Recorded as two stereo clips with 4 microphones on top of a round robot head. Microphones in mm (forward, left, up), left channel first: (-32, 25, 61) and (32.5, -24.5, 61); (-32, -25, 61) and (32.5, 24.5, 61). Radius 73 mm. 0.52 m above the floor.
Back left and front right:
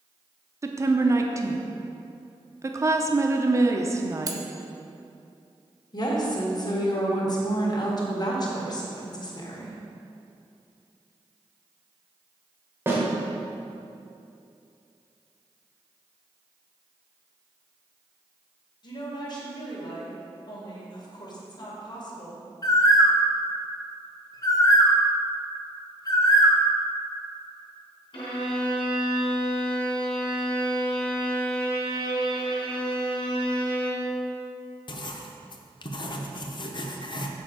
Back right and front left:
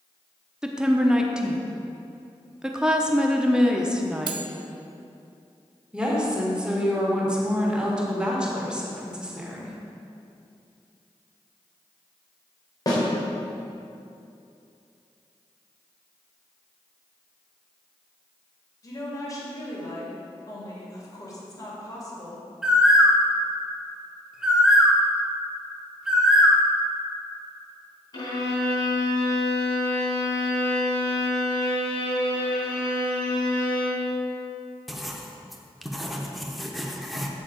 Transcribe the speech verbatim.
September nineteenth. The class met at Amelia's tonight. Yes, and so you are once more an eligible bachelor, Princess Mary. Do you know what I should really like? Only, of course, it's not possible.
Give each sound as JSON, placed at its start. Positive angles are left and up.
{"t": 0.6, "sound": "a woman speaking", "azimuth_deg": -35, "distance_m": 0.8}
{"t": 4.3, "sound": "cutlery clinking", "azimuth_deg": 5, "distance_m": 0.9}
{"t": 5.9, "sound": "a woman speaking", "azimuth_deg": 115, "distance_m": 1.8}
{"t": 12.9, "sound": "a snare drum", "azimuth_deg": -100, "distance_m": 2.5}
{"t": 18.8, "sound": "a woman speaking", "azimuth_deg": 170, "distance_m": 2.5}
{"t": 22.6, "sound": "a bird", "azimuth_deg": 120, "distance_m": 1.2}
{"t": 28.1, "sound": "a violin", "azimuth_deg": 175, "distance_m": 3.0}
{"t": 34.9, "sound": "writing", "azimuth_deg": 130, "distance_m": 0.8}